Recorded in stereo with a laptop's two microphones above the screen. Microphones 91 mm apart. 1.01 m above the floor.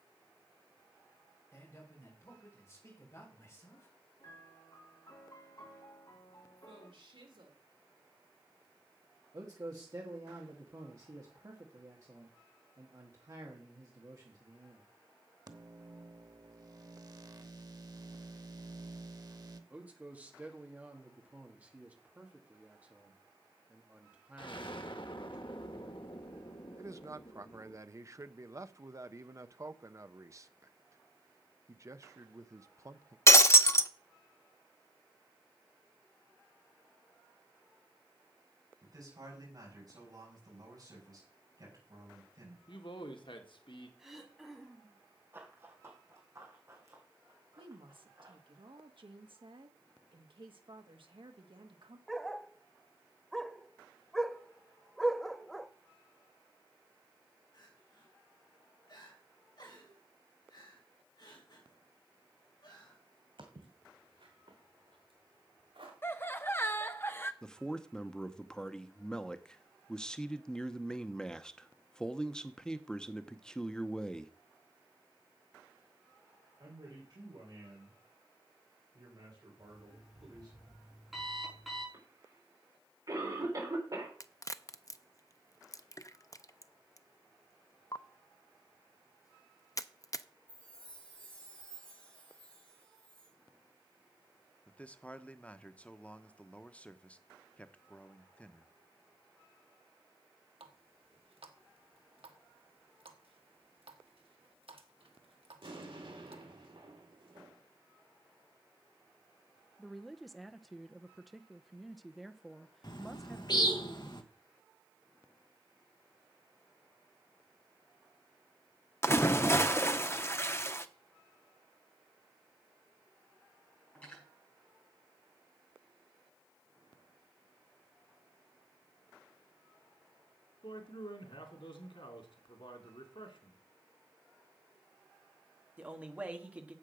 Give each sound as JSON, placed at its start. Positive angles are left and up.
{"t": 1.5, "sound": "a man speaking", "side_deg": 35, "distance_m": 5.0}
{"t": 4.2, "sound": "a piano", "side_deg": 45, "distance_m": 3.0}
{"t": 6.6, "sound": "a woman speaking", "side_deg": -70, "distance_m": 3.5}
{"t": 9.3, "sound": "a man speaking", "side_deg": -35, "distance_m": 1.7}
{"t": 15.5, "sound": "a microwave", "side_deg": -50, "distance_m": 1.1}
{"t": 19.7, "sound": "a man speaking", "side_deg": -15, "distance_m": 1.7}
{"t": 24.4, "sound": "an explosion", "side_deg": 60, "distance_m": 1.0}
{"t": 26.8, "sound": "a man speaking", "side_deg": -35, "distance_m": 0.5}
{"t": 33.3, "sound": "breaking glass", "side_deg": 30, "distance_m": 0.7}
{"t": 38.8, "sound": "a man speaking", "side_deg": -45, "distance_m": 6.5}
{"t": 42.7, "sound": "a man speaking", "side_deg": 65, "distance_m": 1.6}
{"t": 44.0, "sound": "throat clearing", "side_deg": 0, "distance_m": 2.0}
{"t": 45.3, "sound": "running footsteps", "side_deg": -25, "distance_m": 2.0}
{"t": 47.6, "sound": "a woman speaking", "side_deg": -65, "distance_m": 1.4}
{"t": 52.1, "sound": "a dog barking", "side_deg": 0, "distance_m": 0.9}
{"t": 57.5, "sound": "crying", "side_deg": 55, "distance_m": 3.5}
{"t": 63.4, "sound": "footsteps", "side_deg": -65, "distance_m": 2.5}
{"t": 66.0, "sound": "laughter", "side_deg": 25, "distance_m": 0.9}
{"t": 67.4, "sound": "a man speaking", "side_deg": 10, "distance_m": 0.8}
{"t": 76.6, "sound": "a man speaking", "side_deg": -50, "distance_m": 3.0}
{"t": 79.6, "sound": "an alarm clock", "side_deg": 0, "distance_m": 6.0}
{"t": 81.9, "sound": "a cough", "side_deg": -40, "distance_m": 4.0}
{"t": 84.2, "sound": "a crack", "side_deg": 35, "distance_m": 0.6}
{"t": 90.5, "sound": "a chime", "side_deg": 20, "distance_m": 4.0}
{"t": 94.7, "sound": "a man speaking", "side_deg": 15, "distance_m": 0.8}
{"t": 100.6, "sound": "a running tap", "side_deg": -90, "distance_m": 1.3}
{"t": 105.6, "sound": "an explosion", "side_deg": -75, "distance_m": 3.0}
{"t": 109.8, "sound": "a woman speaking", "side_deg": 0, "distance_m": 0.6}
{"t": 112.8, "sound": "a bird", "side_deg": 50, "distance_m": 1.0}
{"t": 119.0, "sound": "a splash", "side_deg": 30, "distance_m": 0.6}
{"t": 124.0, "sound": "cutlery clinking", "side_deg": 15, "distance_m": 5.5}
{"t": 130.6, "sound": "a man speaking", "side_deg": 70, "distance_m": 3.0}
{"t": 135.8, "sound": "a man speaking", "side_deg": -15, "distance_m": 1.4}